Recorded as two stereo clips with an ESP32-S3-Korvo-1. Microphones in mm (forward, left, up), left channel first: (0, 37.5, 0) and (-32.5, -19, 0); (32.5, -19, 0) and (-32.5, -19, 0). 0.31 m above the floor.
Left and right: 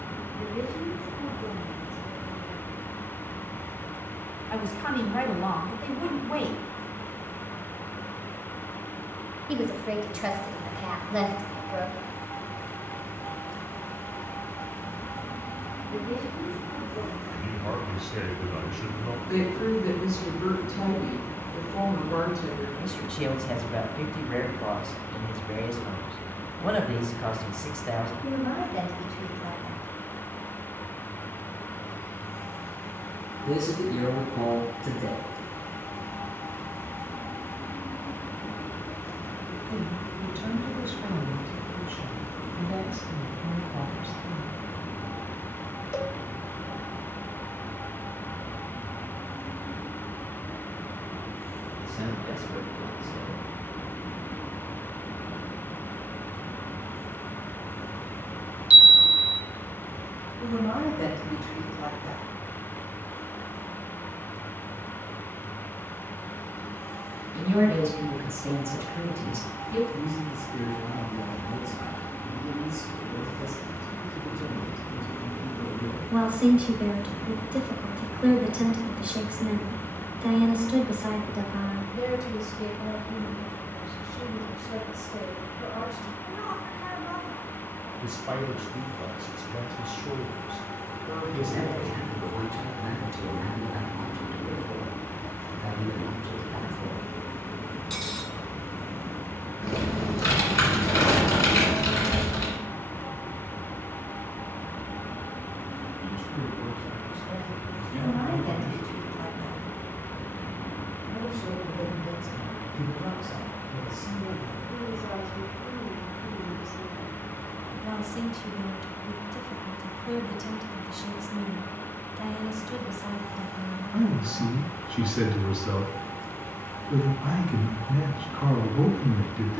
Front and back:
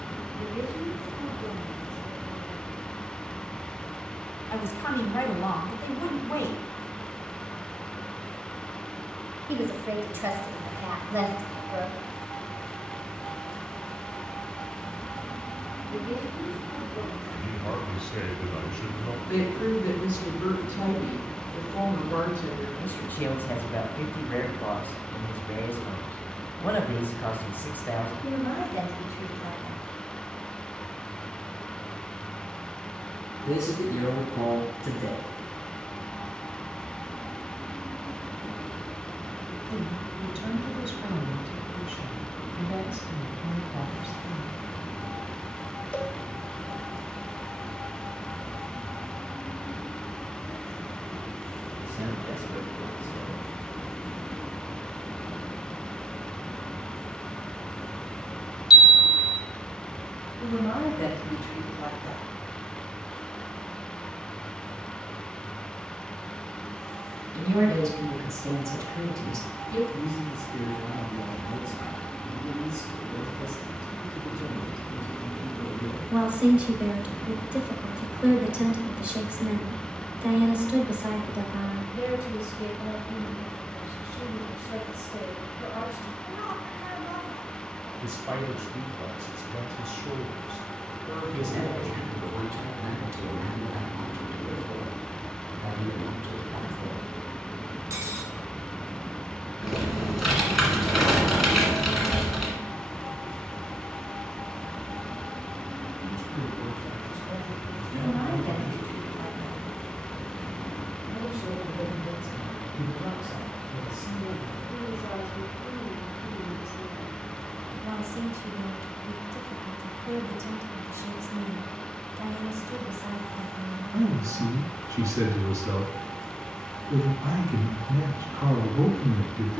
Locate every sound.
0.3 s a woman speaking: 105° left, 2.5 m; by 2.7 s 60° left, 2.5 m
4.5 s a woman speaking: 15° left, 1.1 m
9.5 s a woman speaking: 175° left, 1.1 m
15.8 s a woman speaking: 115° right, 2.5 m
17.3 s a man speaking: 55° right, 0.9 m
19.3 s a woman speaking: 65° left, 3.5 m
22.8 s a man speaking: straight ahead, 1.0 m
28.2 s a woman speaking: 40° left, 3 m
33.5 s a man speaking: 45° left, 4 m
39.7 s a woman speaking: 120° right, 1.7 m
45.9 s a cowbell: 50° left, 0.6 m
51.8 s a man speaking: 145° right, 1.2 m
58.7 s a chime: 105° right, 0.7 m
60.4 s a woman speaking: 60° left, 4 m
67.3 s a man speaking: 160° right, 3 m
69.9 s a man speaking: 70° left, 3 m
76.1 s a woman speaking: 135° right, 1.1 m
81.9 s a woman speaking: 55° left, 4 m
86.2 s a woman speaking: 110° left, 1.1 m
88.0 s a man speaking: 95° right, 1.3 m
91.2 s a man speaking: 145° right, 2 m
97.9 s cutlery clinking: 140° left, 1.5 m
99.6 s typing on a keyboard: 90° left, 1.7 m
106.0 s a man speaking: 175° left, 2.5 m
107.9 s a woman speaking: 50° left, 1.7 m
111.1 s a man speaking: 45° left, 3 m
114.7 s a woman speaking: 45° left, 3 m
117.8 s a woman speaking: 150° left, 1.4 m
123.9 s a man speaking: 170° left, 2.0 m